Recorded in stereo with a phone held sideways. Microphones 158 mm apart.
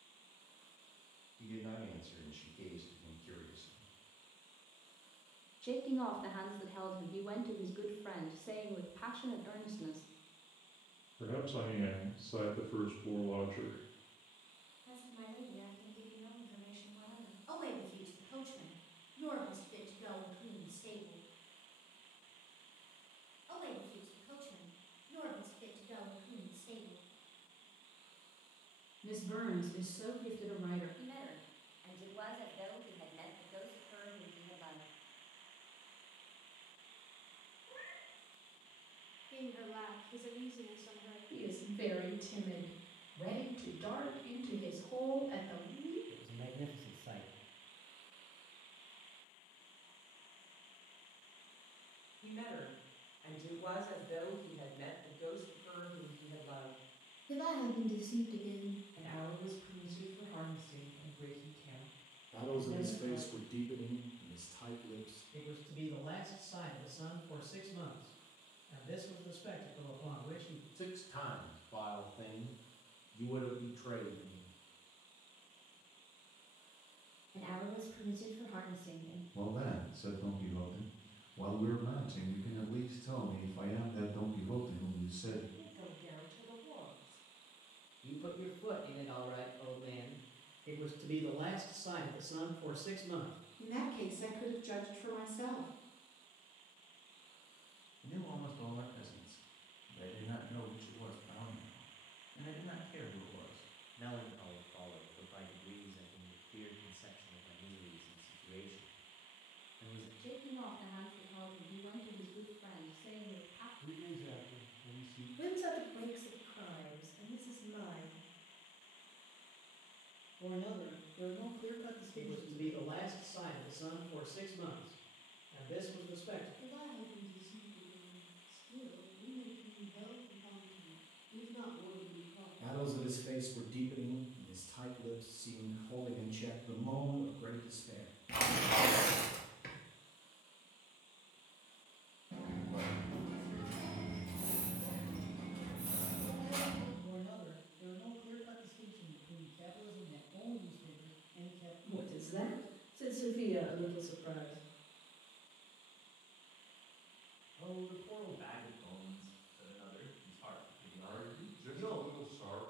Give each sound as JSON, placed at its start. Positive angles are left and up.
{"t": 1.4, "sound": "a man speaking", "side_deg": 15, "distance_m": 1.2}
{"t": 5.6, "sound": "a woman speaking", "side_deg": 5, "distance_m": 0.6}
{"t": 11.2, "sound": "a man speaking", "side_deg": 30, "distance_m": 0.5}
{"t": 14.8, "sound": "a woman speaking", "side_deg": 80, "distance_m": 1.6}
{"t": 17.5, "sound": "a woman speaking", "side_deg": 25, "distance_m": 1.5}
{"t": 23.5, "sound": "a woman speaking", "side_deg": -40, "distance_m": 1.3}
{"t": 29.0, "sound": "a woman speaking", "side_deg": 25, "distance_m": 1.2}
{"t": 31.0, "sound": "a woman speaking", "side_deg": -10, "distance_m": 0.7}
{"t": 37.7, "sound": "a cat meowing", "side_deg": 15, "distance_m": 0.7}
{"t": 39.3, "sound": "a woman speaking", "side_deg": 5, "distance_m": 0.6}
{"t": 41.3, "sound": "a woman speaking", "side_deg": 10, "distance_m": 1.6}
{"t": 46.1, "sound": "a man speaking", "side_deg": -60, "distance_m": 0.5}
{"t": 52.2, "sound": "a woman speaking", "side_deg": 80, "distance_m": 0.9}
{"t": 57.3, "sound": "a woman speaking", "side_deg": 65, "distance_m": 0.8}
{"t": 59.0, "sound": "a woman speaking", "side_deg": 65, "distance_m": 1.5}
{"t": 62.3, "sound": "a man speaking", "side_deg": 25, "distance_m": 0.7}
{"t": 65.3, "sound": "a man speaking", "side_deg": 15, "distance_m": 1.9}
{"t": 70.8, "sound": "a man speaking", "side_deg": 20, "distance_m": 1.0}
{"t": 77.3, "sound": "a woman speaking", "side_deg": 35, "distance_m": 1.1}
{"t": 79.3, "sound": "a man speaking", "side_deg": 35, "distance_m": 0.8}
{"t": 85.5, "sound": "a woman speaking", "side_deg": -55, "distance_m": 1.0}
{"t": 88.0, "sound": "a man speaking", "side_deg": 30, "distance_m": 0.8}
{"t": 90.7, "sound": "a man speaking", "side_deg": -50, "distance_m": 0.6}
{"t": 93.6, "sound": "a woman speaking", "side_deg": 65, "distance_m": 0.8}
{"t": 98.0, "sound": "a man speaking", "side_deg": 65, "distance_m": 0.8}
{"t": 104.0, "sound": "a man speaking", "side_deg": 10, "distance_m": 0.6}
{"t": 110.2, "sound": "a woman speaking", "side_deg": 70, "distance_m": 0.9}
{"t": 113.8, "sound": "a man speaking", "side_deg": 60, "distance_m": 1.6}
{"t": 115.4, "sound": "a woman speaking", "side_deg": 75, "distance_m": 0.7}
{"t": 120.4, "sound": "a man speaking", "side_deg": 45, "distance_m": 0.5}
{"t": 122.2, "sound": "a man speaking", "side_deg": 70, "distance_m": 0.9}
{"t": 126.6, "sound": "a woman speaking", "side_deg": 50, "distance_m": 0.9}
{"t": 132.6, "sound": "a man speaking", "side_deg": -55, "distance_m": 1.0}
{"t": 138.3, "sound": "tearing paper", "side_deg": 75, "distance_m": 0.5}
{"t": 142.3, "sound": "a dropped coin", "side_deg": -40, "distance_m": 0.8}
{"t": 147.0, "sound": "a man speaking", "side_deg": 50, "distance_m": 1.5}
{"t": 151.8, "sound": "a woman speaking", "side_deg": 70, "distance_m": 1.3}
{"t": 157.6, "sound": "a man speaking", "side_deg": 15, "distance_m": 1.8}
{"t": 161.0, "sound": "a man speaking", "side_deg": -30, "distance_m": 1.1}